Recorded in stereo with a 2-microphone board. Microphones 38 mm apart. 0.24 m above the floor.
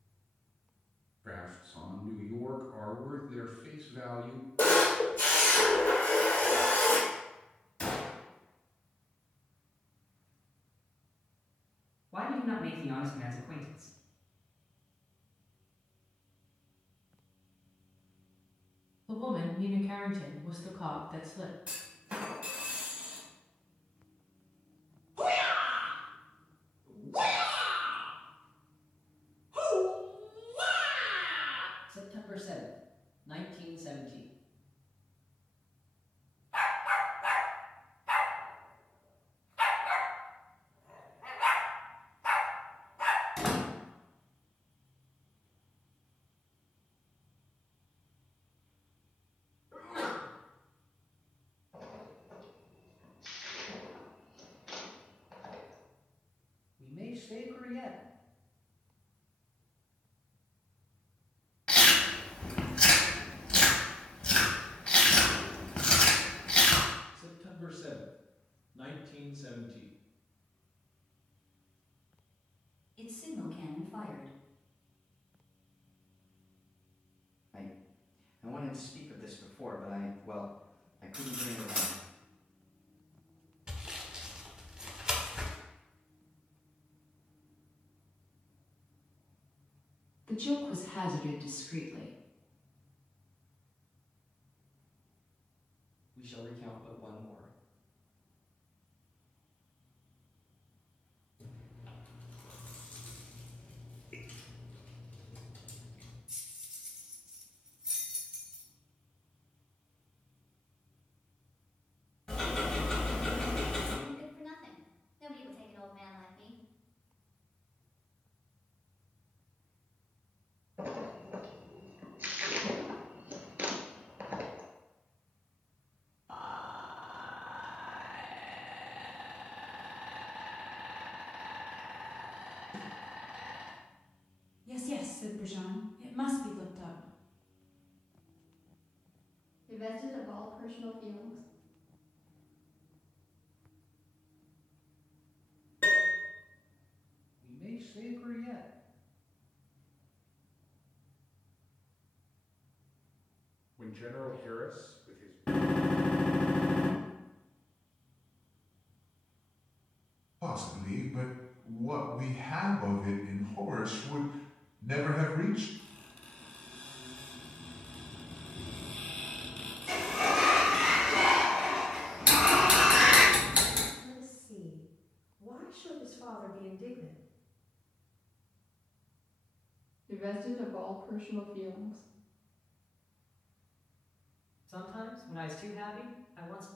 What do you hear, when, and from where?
1.2 s a man speaking: 25° right (ahead or behind), 1.0 m
4.6 s a camera shutter: 75° left (ahead or behind), 1.3 m
7.8 s a gunshot: 40° left (ahead or behind), 0.7 m
12.1 s a man speaking: 10° right (ahead or behind), 1.9 m
19.1 s a woman speaking: 10° right (ahead or behind), 1.1 m
21.7 s a clunk: 45° right (ahead or behind), 0.7 m
25.2 s a shout: 45° right (ahead or behind), 1.3 m
31.9 s a man speaking: 35° left (ahead or behind), 1.8 m
36.5 s a dog barking: 40° left (ahead or behind), 0.7 m
43.4 s a door slam: 5° left (ahead or behind), 1.1 m
49.7 s a sneeze: 20° left (ahead or behind), 1.6 m
51.7 s a splash: 5° left (ahead or behind), 1.5 m
56.8 s a man speaking: 5° right (ahead or behind), 1.1 m
61.7 s chewing: 35° left (ahead or behind), 0.5 m
67.2 s a man speaking: 15° right (ahead or behind), 1.7 m
73.0 s a woman speaking: 30° left (ahead or behind), 1.7 m
77.5 s a man speaking: 15° left (ahead or behind), 1.2 m
81.1 s cutlery clinking: 35° right (ahead or behind), 1.1 m
83.7 s sawing: 25° right (ahead or behind), 0.7 m
90.3 s a woman speaking: 55° left (ahead or behind), 1.9 m
96.2 s a man speaking: 35° left (ahead or behind), 1.2 m
101.4 s chewing: 65° left (ahead or behind), 1.0 m
106.3 s keys jangling: 20° right (ahead or behind), 0.7 m
112.3 s ticking: 20° left (ahead or behind), 1.5 m
114.0 s a woman speaking: 20° left (ahead or behind), 1.2 m
120.8 s a splash: 75° right (ahead or behind), 0.6 m
126.3 s a rattle: 50° right (ahead or behind), 1.8 m
132.7 s a snare drum: 70° right (ahead or behind), 1.1 m
134.7 s a woman speaking: centre (ahead or behind), 1.1 m
139.7 s a woman speaking: 30° left (ahead or behind), 1.7 m
145.8 s a piano: 75° left (ahead or behind), 0.9 m
147.4 s a man speaking: 20° right (ahead or behind), 1.1 m
153.8 s a man speaking: 35° left (ahead or behind), 1.3 m
155.5 s a gunshot: 35° left (ahead or behind), 1.2 m
160.4 s a man speaking: 30° right (ahead or behind), 1.1 m
165.8 s a squeak: 45° left (ahead or behind), 0.6 m
169.9 s a sliding door: 15° right (ahead or behind), 1.2 m
172.3 s ticking: 40° right (ahead or behind), 1.1 m
174.0 s a woman speaking: 40° left (ahead or behind), 1.8 m
180.1 s a woman speaking: 50° right (ahead or behind), 1.7 m
184.7 s a man speaking: 40° left (ahead or behind), 1.7 m